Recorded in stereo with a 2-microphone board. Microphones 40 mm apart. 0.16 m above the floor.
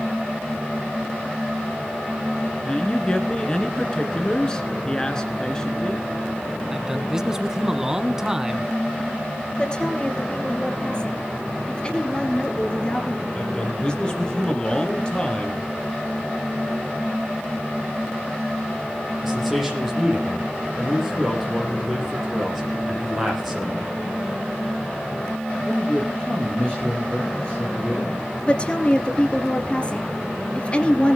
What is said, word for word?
Can you give me any particulars? He asked patiently. I've done business with him a long time. But tell me of the people who are passing. If any one noteworthy now would be. I've done business with him a long time. The sensation was new to him. Every thrill to one who lived for thrills, and he laughed suddenly. When would come, Mister Burns? But tell me of the people who are passing. If any one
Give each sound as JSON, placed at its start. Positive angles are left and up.
{"t": 2.6, "sound": "a man speaking", "side_deg": 15, "distance_m": 2.5}
{"t": 6.7, "sound": "a man speaking", "side_deg": -15, "distance_m": 1.2}
{"t": 9.6, "sound": "a woman speaking", "side_deg": 25, "distance_m": 2.5}
{"t": 13.3, "sound": "a man speaking", "side_deg": 20, "distance_m": 4.5}
{"t": 19.2, "sound": "a man speaking", "side_deg": -5, "distance_m": 6.0}
{"t": 25.7, "sound": "a man speaking", "side_deg": 25, "distance_m": 10.0}
{"t": 28.5, "sound": "a woman speaking", "side_deg": 25, "distance_m": 2.0}